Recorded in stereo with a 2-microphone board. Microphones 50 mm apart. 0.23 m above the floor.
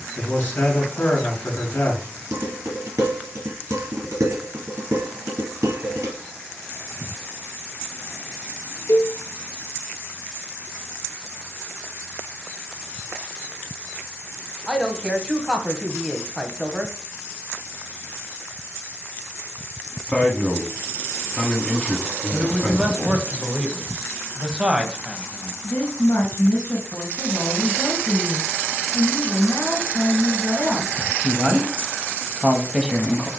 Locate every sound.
0.2 s a man speaking: 45° left (ahead or behind), 3 m
2.3 s dishes clattering: 70° right (ahead or behind), 3 m
8.9 s a cowbell: 55° left (ahead or behind), 0.9 m
14.7 s a man speaking: 5° right (ahead or behind), 1.3 m
20.0 s a man speaking: 15° left (ahead or behind), 1.6 m
22.3 s a man speaking: 15° right (ahead or behind), 1.3 m
25.6 s a woman speaking: 65° left (ahead or behind), 4 m
31.2 s a man speaking: 15° right (ahead or behind), 1.1 m